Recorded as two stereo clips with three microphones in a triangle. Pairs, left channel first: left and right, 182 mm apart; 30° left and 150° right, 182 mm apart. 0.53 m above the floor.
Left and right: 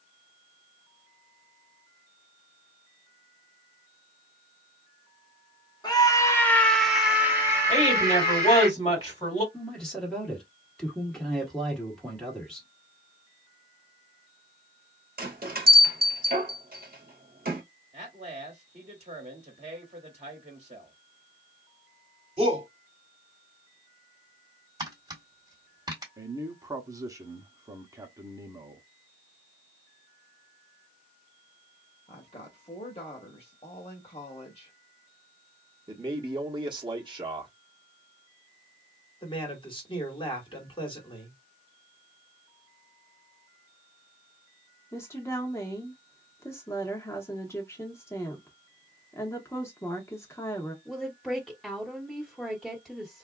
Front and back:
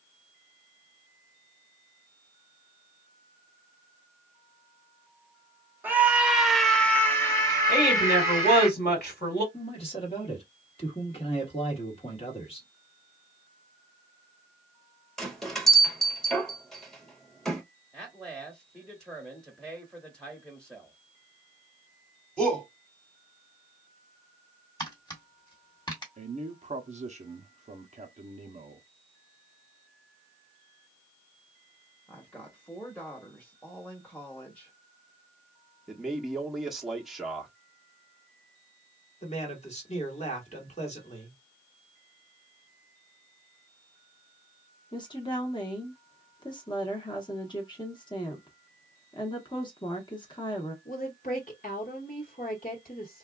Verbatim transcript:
Abe never was much for look. What might have said about it? To whom can I apply to appoint others? At last, he determined to pay for the type himself. Whoa! A new proposition from Captain Nemo. I've got four daughters, all in college. It may be only a slight shock. The man of the sneer laughed unpleasantly. Mister Dalmain, this letter has an Egyptian stamp, and the postmark is Cairo. Will it break out on me before I get to the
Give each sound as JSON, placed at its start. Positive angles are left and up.
{"t": 5.8, "sound": "a scream", "azimuth_deg": 140, "distance_m": 1.0}
{"t": 7.7, "sound": "a woman speaking", "azimuth_deg": 25, "distance_m": 1.7}
{"t": 9.5, "sound": "a man speaking", "azimuth_deg": 5, "distance_m": 1.5}
{"t": 15.2, "sound": "a bell", "azimuth_deg": -60, "distance_m": 1.0}
{"t": 17.9, "sound": "a man speaking", "azimuth_deg": -55, "distance_m": 1.3}
{"t": 22.4, "sound": "a shout", "azimuth_deg": -50, "distance_m": 1.6}
{"t": 24.8, "sound": "tapping", "azimuth_deg": -30, "distance_m": 1.5}
{"t": 26.2, "sound": "a man speaking", "azimuth_deg": -150, "distance_m": 1.0}
{"t": 32.1, "sound": "a woman speaking", "azimuth_deg": 105, "distance_m": 0.9}
{"t": 35.9, "sound": "a man speaking", "azimuth_deg": -60, "distance_m": 1.0}
{"t": 39.2, "sound": "a man speaking", "azimuth_deg": 45, "distance_m": 1.4}
{"t": 44.9, "sound": "a woman speaking", "azimuth_deg": 35, "distance_m": 0.8}
{"t": 50.9, "sound": "a woman speaking", "azimuth_deg": 5, "distance_m": 1.1}